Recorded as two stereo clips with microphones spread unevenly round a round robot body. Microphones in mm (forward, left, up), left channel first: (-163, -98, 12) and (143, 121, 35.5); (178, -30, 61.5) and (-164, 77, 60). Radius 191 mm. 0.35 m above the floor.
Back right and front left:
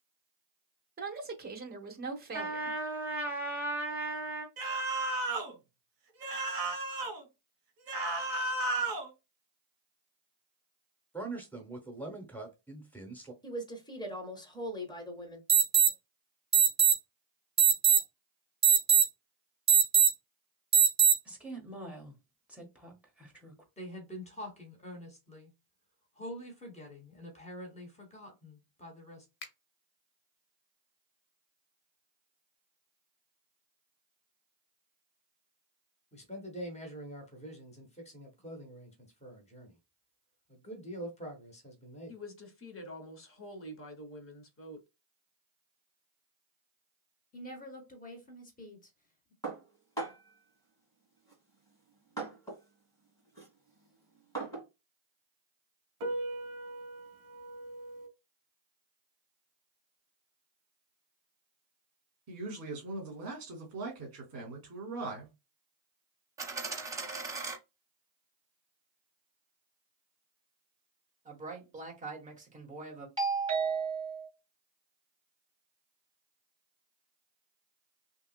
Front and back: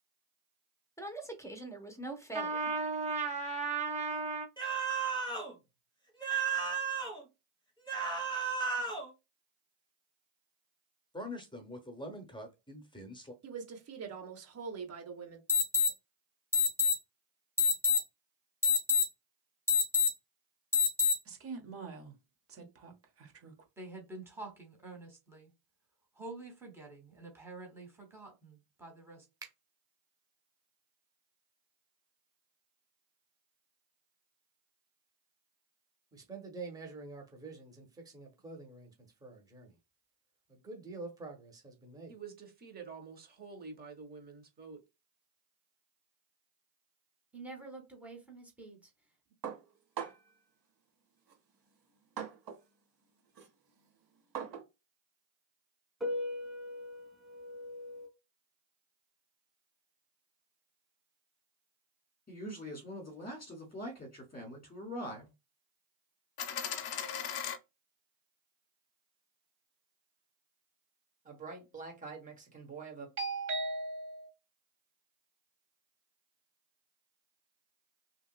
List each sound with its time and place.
1.0 s a woman speaking: 50° left, 0.8 m
2.3 s a trumpet: 120° left, 0.9 m
4.6 s a scream: 60° left, 1.8 m
11.1 s a man speaking: 75° right, 0.8 m
13.4 s a woman speaking: 145° left, 1.1 m
15.5 s an alarm: 55° left, 1.9 m
21.2 s a woman speaking: 125° left, 1.3 m
23.8 s a woman speaking: 125° right, 1.2 m
29.4 s a finger snap: 125° right, 0.7 m
36.1 s a man speaking: 135° right, 0.9 m
42.1 s a woman speaking: 150° right, 0.9 m
47.3 s a woman speaking: 115° right, 1.1 m
49.4 s dishes clattering: 135° left, 2 m
56.0 s a piano: 70° left, 0.7 m
62.3 s a man speaking: 30° left, 1.4 m
66.4 s a dropped coin: 50° right, 0.5 m
71.2 s a man speaking: 105° left, 1.6 m
73.2 s a doorbell: 115° left, 3 m